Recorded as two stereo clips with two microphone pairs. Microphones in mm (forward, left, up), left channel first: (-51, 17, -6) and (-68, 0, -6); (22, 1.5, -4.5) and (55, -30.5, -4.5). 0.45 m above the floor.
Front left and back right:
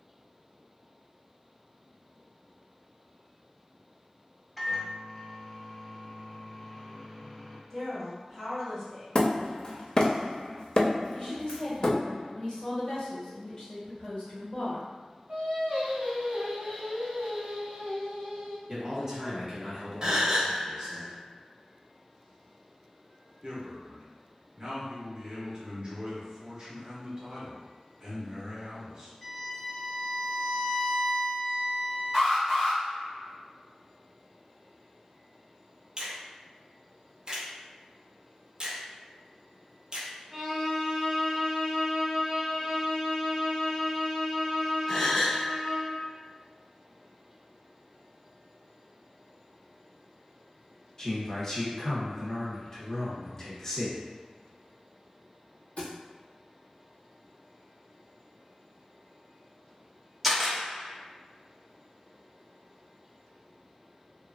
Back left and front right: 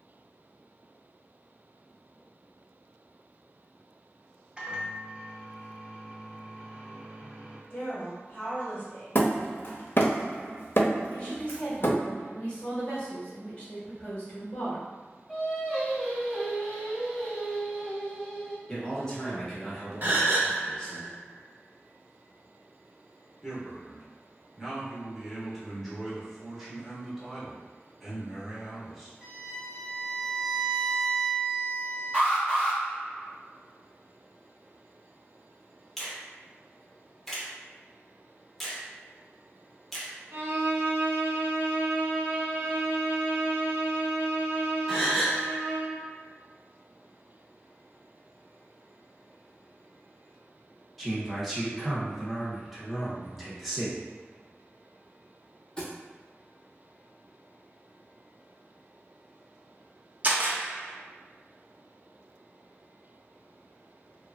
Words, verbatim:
Daryl, powerless day. He shook his head when he saw the vessels in which they proposed to embark. Yet all the time I cannot help but listen. Dear Bernard, now he will be able to enjoy the fortune and the title, and marry Alice. She invites you to come with an army to Rome and take the city.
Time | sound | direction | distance
4.6 | a microwave | 30° right | 0.5 m
7.7 | a woman speaking | 120° left | 1.6 m
9.2 | hammering | 100° left | 0.7 m
11.1 | a woman speaking | 70° left | 1.2 m
15.3 | singing | 140° right | 1.1 m
18.7 | a man speaking | 160° right | 0.9 m
20.0 | a gasp | 85° right | 0.6 m
23.4 | a man speaking | 130° right | 1.0 m
29.2 | a violin | 5° left | 1.3 m
32.1 | an alarm | 5° right | 1.5 m
36.0 | a finger snap | 140° right | 0.7 m
40.3 | a violin | 50° right | 1.0 m
44.9 | a gasp | 45° left | 0.7 m
51.0 | a man speaking | 35° left | 0.8 m
55.8 | a thud | 60° left | 1.0 m
60.2 | a camera shutter | 50° right | 0.8 m